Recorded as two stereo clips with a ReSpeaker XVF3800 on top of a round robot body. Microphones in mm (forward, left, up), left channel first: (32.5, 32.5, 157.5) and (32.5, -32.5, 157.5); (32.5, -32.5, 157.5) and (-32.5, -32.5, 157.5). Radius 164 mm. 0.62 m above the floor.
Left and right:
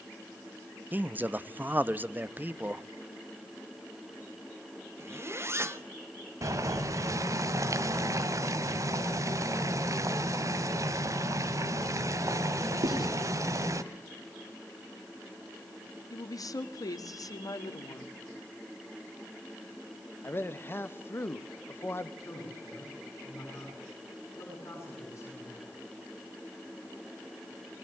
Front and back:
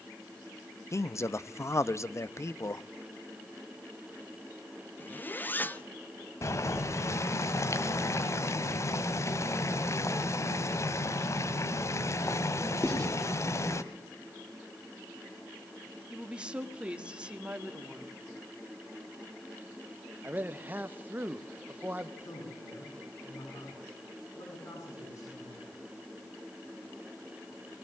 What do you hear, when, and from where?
0.9 s a man speaking: 35° right, 1.0 m
5.0 s a zipper: 55° right, 1.4 m
6.4 s boiling: 50° right, 1.2 m
12.8 s writing: 75° right, 6.5 m
16.1 s a woman speaking: 105° left, 2.5 m
20.2 s a man speaking: 130° left, 1.3 m
22.2 s a man speaking: 35° left, 9.5 m